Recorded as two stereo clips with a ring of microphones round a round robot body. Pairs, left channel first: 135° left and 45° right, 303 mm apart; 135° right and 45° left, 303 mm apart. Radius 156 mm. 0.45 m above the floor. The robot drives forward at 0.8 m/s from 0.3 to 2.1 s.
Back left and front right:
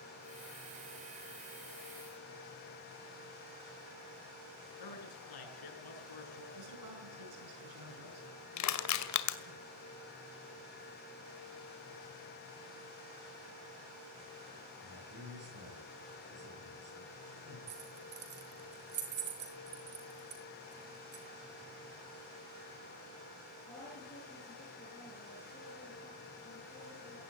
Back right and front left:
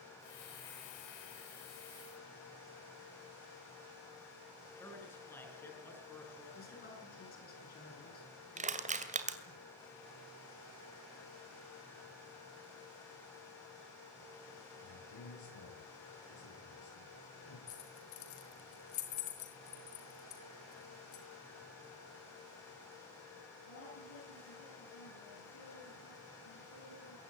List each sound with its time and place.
4.8 s a man speaking: 140° left, 6.5 m
6.5 s a man speaking: 75° right, 7.5 m
8.6 s crushing: 110° left, 2 m
14.8 s a man speaking: 100° right, 10 m
17.7 s keys jangling: 100° right, 4.5 m
23.7 s a woman speaking: 150° right, 8 m